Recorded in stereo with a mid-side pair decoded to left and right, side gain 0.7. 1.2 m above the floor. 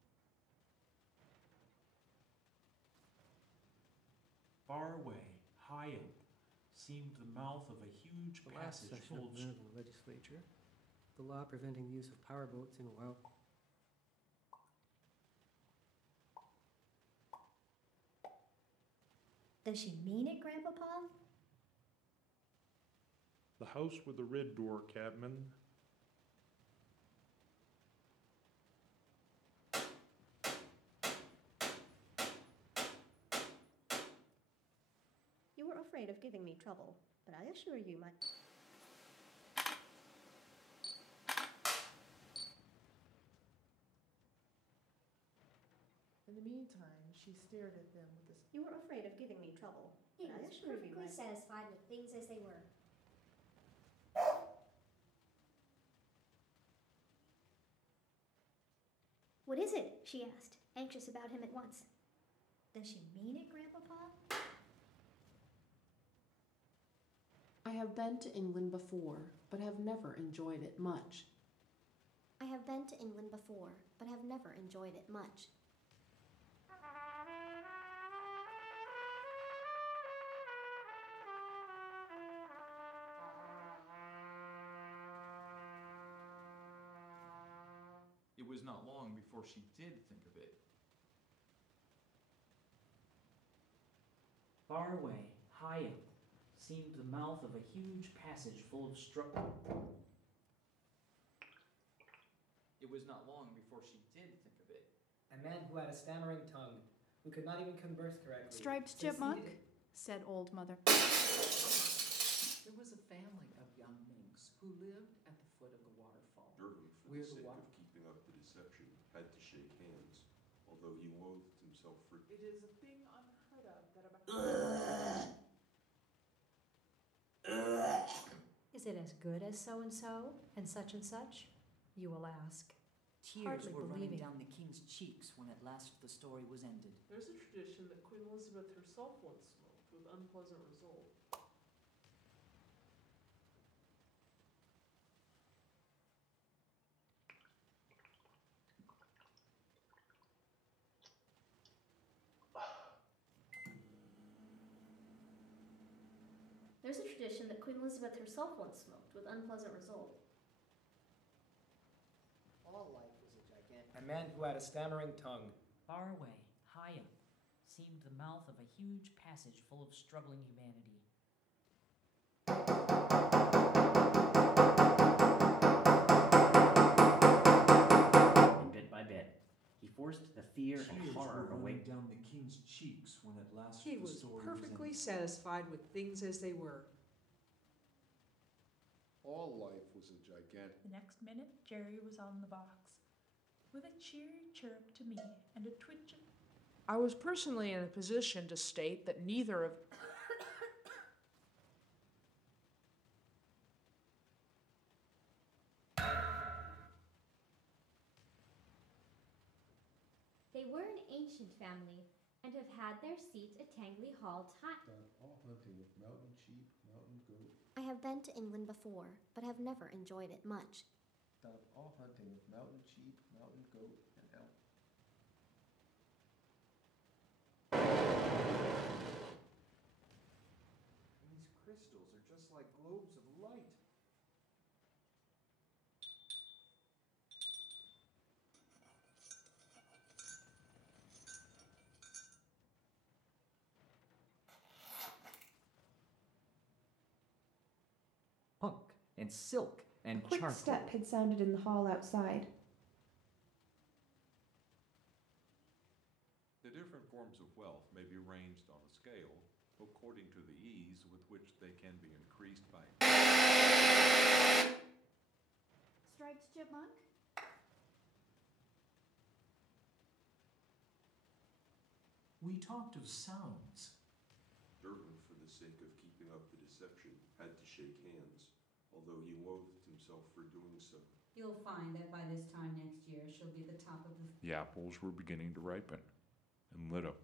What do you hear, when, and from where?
4.7 s a man speaking: 20° right, 1.7 m
8.4 s a man speaking: 20° right, 0.6 m
13.2 s a pop: 55° left, 0.8 m
19.6 s a woman speaking: 55° right, 1.1 m
23.6 s a man speaking: 45° right, 0.6 m
29.7 s a gunshot: 15° right, 1.5 m
35.6 s a woman speaking: 50° right, 0.6 m
38.2 s a camera shutter: 10° left, 0.6 m
41.6 s a clap: 5° left, 1.1 m
46.3 s a woman speaking: 55° right, 1.1 m
48.5 s a woman speaking: 65° right, 1.7 m
50.2 s a woman speaking: 25° right, 1.9 m
54.1 s a dog barking: 30° right, 2 m
59.5 s a woman speaking: 15° left, 0.8 m
62.7 s a woman speaking: 45° right, 1.4 m
64.3 s a clap: 10° right, 1.1 m
67.7 s a woman speaking: 25° left, 0.6 m
72.4 s a woman speaking: 15° right, 0.9 m
76.7 s a trumpet: 10° right, 0.8 m
83.2 s a trumpet: 65° right, 2.5 m
88.4 s a man speaking: straight ahead, 1.4 m
94.7 s a man speaking: 60° right, 1.4 m
99.3 s knocking: 65° right, 2 m
101.4 s a gasp: 45° right, 1.3 m
102.8 s a man speaking: 60° right, 1.7 m
105.3 s a man speaking: 65° right, 2.5 m
108.5 s a woman speaking: 40° left, 0.6 m
110.9 s breaking glass: 70° right, 2.5 m
112.7 s a woman speaking: 40° right, 2 m
116.6 s a man speaking: 55° right, 2 m
122.3 s a woman speaking: 35° right, 1.7 m
124.3 s a scream: 40° right, 2 m
128.7 s a woman speaking: straight ahead, 1.0 m
133.2 s a man speaking: 60° right, 1.1 m
137.1 s a woman speaking: 35° right, 2 m
141.3 s a whoosh: 40° right, 0.5 m
147.3 s a gasp: 15° right, 1.3 m
153.5 s a microwave: 40° right, 1.0 m
156.8 s a woman speaking: 45° right, 1.9 m
162.6 s a man speaking: 70° right, 1.7 m
163.9 s a man speaking: straight ahead, 1.2 m
165.9 s a man speaking: 55° left, 0.9 m
172.5 s hammering: 15° right, 1.1 m
178.6 s a man speaking: 30° right, 1.1 m
180.8 s a man speaking: 65° right, 2 m
183.8 s a woman speaking: 5° right, 1.1 m
189.2 s a man speaking: 40° right, 1.2 m
190.8 s a woman speaking: 5° left, 1.1 m
195.2 s a cowbell: 30° right, 2 m
196.9 s a woman speaking: straight ahead, 0.6 m
199.9 s a cough: 65° right, 1.3 m
206.0 s a thud: 35° right, 2.5 m
210.5 s a woman speaking: 65° right, 0.7 m
214.8 s a man speaking: 25° right, 3 m
217.8 s a woman speaking: 10° right, 0.6 m
221.4 s a man speaking: 55° left, 0.9 m
227.7 s an explosion: 25° right, 1.7 m
231.2 s a man speaking: 65° right, 1.6 m
236.0 s a bell: 65° right, 2 m
238.5 s cutlery clinking: 30° right, 0.9 m
244.5 s a zipper: 10° right, 1.5 m
248.6 s a man speaking: 20° right, 0.5 m
250.1 s a woman speaking: 60° right, 0.5 m
256.6 s a man speaking: 35° right, 1.0 m
263.0 s a drill: 10° right, 1.4 m
266.1 s a woman speaking: 30° right, 1.1 m
267.4 s a clap: 25° right, 2 m
272.4 s a man speaking: 20° right, 2 m
274.8 s a man speaking: 45° right, 1.7 m
281.4 s a woman speaking: 60° right, 2.5 m
284.4 s a man speaking: 10° left, 0.5 m